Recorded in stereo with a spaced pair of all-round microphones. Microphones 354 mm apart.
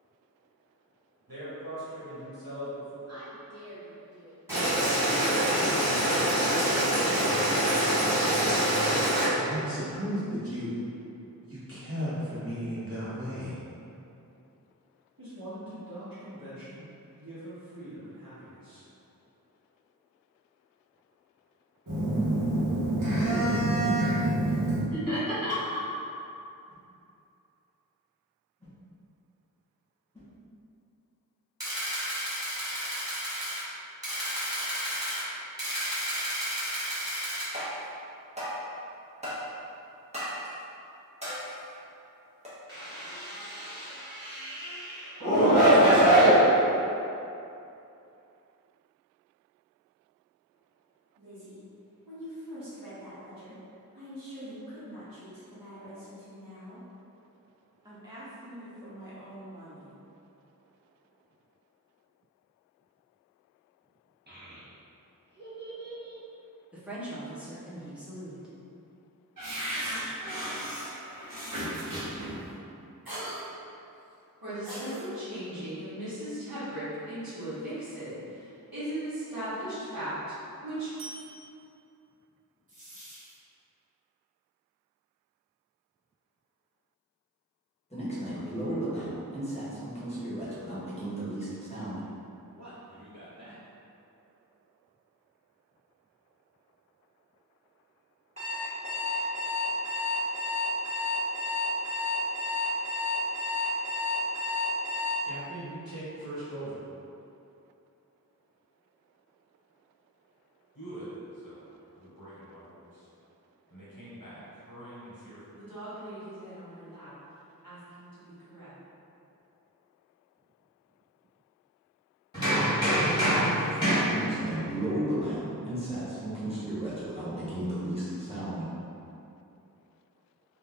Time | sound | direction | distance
1.3 | a man speaking | 80° right | 1.4 m
3.1 | a woman speaking | 45° right (ahead or behind) | 0.7 m
4.5 | boiling | 5° right (ahead or behind) | 1.8 m
9.4 | a man speaking | 40° right (ahead or behind) | 1.0 m
15.2 | a man speaking | 70° right (ahead or behind) | 1.0 m
21.9 | a phone buzzing | 65° right (ahead or behind) | 1.1 m
24.9 | laughter | 60° right (ahead or behind) | 1.3 m
26.7 | a whoosh | 5° left (ahead or behind) | 1.1 m
31.6 | a camera shutter | 10° right (ahead or behind) | 1.4 m
37.5 | tapping | 20° right (ahead or behind) | 0.8 m
42.7 | a squeak | 35° right (ahead or behind) | 1.7 m
45.2 | a shout | 80° right | 1.6 m
51.2 | a woman speaking | 85° right | 0.9 m
57.9 | a woman speaking | 10° right (ahead or behind) | 0.8 m
64.3 | a child speaking | 30° right (ahead or behind) | 0.7 m
66.7 | a woman speaking | 5° right (ahead or behind) | 0.7 m
69.4 | a cupboard door | 65° right (ahead or behind) | 0.9 m
73.0 | a cough | 80° right | 1.1 m
74.4 | a woman speaking | 75° right (ahead or behind) | 1.1 m
81.0 | a bell | 65° right (ahead or behind) | 0.7 m
82.7 | a dropped coin | 20° right (ahead or behind) | 0.9 m
87.9 | a man speaking | 20° left (ahead or behind) | 0.9 m
92.5 | a man speaking | 45° right (ahead or behind) | 0.6 m
98.4 | an alarm clock | 20° right (ahead or behind) | 1.2 m
105.2 | a man speaking | 80° right | 1.3 m
110.8 | a man speaking | 70° left (ahead or behind) | 1.0 m
115.5 | a woman speaking | 70° right (ahead or behind) | 1.4 m
122.3 | hammering | 10° left (ahead or behind) | 1.4 m
124.1 | a man speaking | 15° right (ahead or behind) | 1.0 m